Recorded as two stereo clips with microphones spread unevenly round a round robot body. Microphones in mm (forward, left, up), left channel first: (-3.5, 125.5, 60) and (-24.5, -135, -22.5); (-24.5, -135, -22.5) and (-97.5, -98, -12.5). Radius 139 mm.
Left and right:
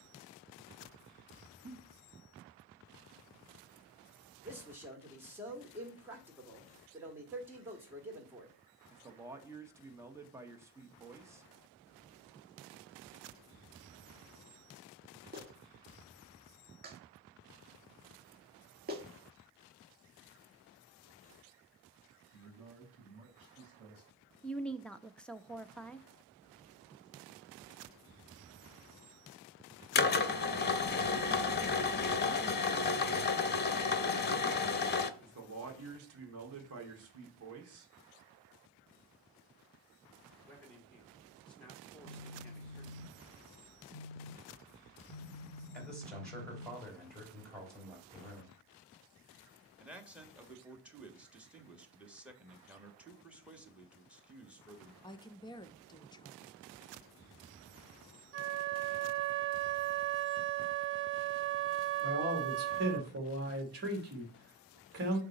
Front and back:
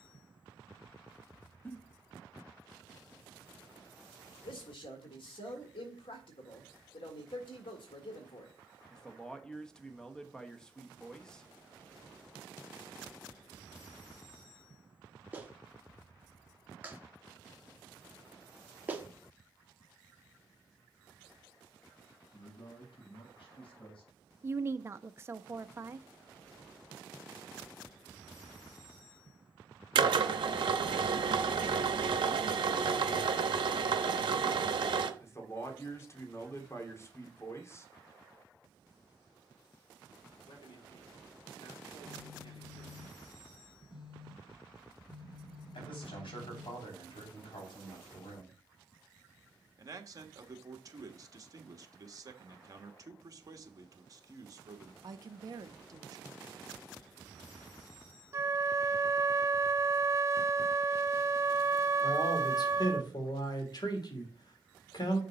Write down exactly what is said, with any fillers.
This was shown to be so impracticable that only thirteen votes were given for it. There's a lot ears to be melted by your sweet voice. You need not look so horrified. Is the law ears to be melted by your sweet voice? At this juncture, her father entered and Carlton left the room. An accent of the fortuitous distinguished this second encounter too persuasively to excuse further. I can bear it, dear child. By all that's pitiful, I entreat you, come.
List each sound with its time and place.
1.6 s a giggle: 85° right, 1.3 m
4.4 s a man speaking: 15° right, 1.7 m
8.9 s a man speaking: 85° right, 0.9 m
15.3 s a clap: 135° right, 1.5 m
22.3 s a man speaking: 15° right, 4 m
24.4 s a woman speaking: 160° right, 0.5 m
29.9 s a drill: 145° left, 0.7 m
35.2 s a man speaking: 80° right, 2 m
40.5 s a man speaking: 10° right, 2 m
41.8 s a phone buzzing: 25° right, 1.5 m
45.7 s a man speaking: 5° right, 3.5 m
49.8 s a man speaking: 165° right, 1.4 m
55.0 s a woman speaking: 175° left, 0.6 m
58.3 s a flute: 150° right, 0.5 m
62.0 s a man speaking: 55° right, 2.5 m